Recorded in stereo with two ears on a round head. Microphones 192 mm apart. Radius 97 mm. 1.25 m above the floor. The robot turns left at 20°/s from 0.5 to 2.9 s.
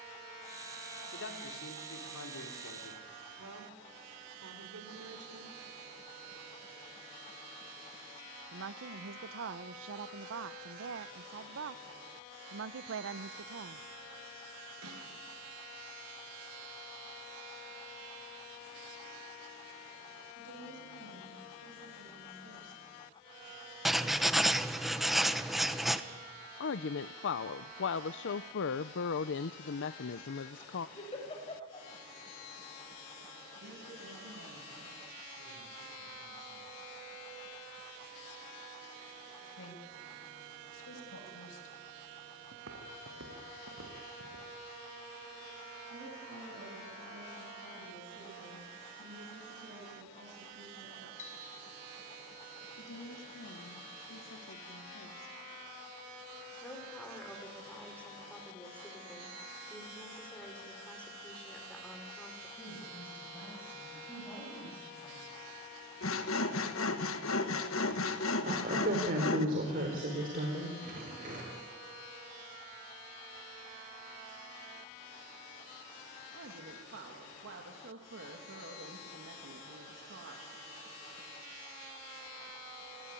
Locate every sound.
1.1 s a man speaking: 115° left, 3.5 m; by 3.0 s 80° left, 3.5 m
3.4 s a woman speaking: 70° right (ahead or behind), 5 m
8.5 s a woman speaking: 65° right (ahead or behind), 0.8 m
14.8 s a snare drum: 85° right, 8 m
20.4 s a woman speaking: 80° right, 8 m
23.9 s writing: centre (ahead or behind), 1.1 m
26.6 s a woman speaking: 60° left (ahead or behind), 0.6 m
31.0 s a giggle: 30° left (ahead or behind), 5 m
33.6 s a man speaking: 60° right (ahead or behind), 9.5 m
39.6 s a woman speaking: 75° left (ahead or behind), 6.5 m
42.5 s footsteps: 55° right (ahead or behind), 5 m; by 44.5 s 65° right (ahead or behind), 5.5 m
45.9 s a woman speaking: 55° right (ahead or behind), 9 m
51.2 s a bicycle bell: 35° left (ahead or behind), 7 m
52.8 s a woman speaking: 70° left (ahead or behind), 3 m
56.6 s a woman speaking: 5° left (ahead or behind), 4.5 m
62.6 s a woman speaking: 10° left (ahead or behind), 7 m
66.0 s sawing: 65° left (ahead or behind), 1.5 m
68.5 s a woman speaking: 45° right (ahead or behind), 4 m
70.8 s a rattle: 40° right (ahead or behind), 5.5 m
76.3 s a woman speaking: 55° right (ahead or behind), 2 m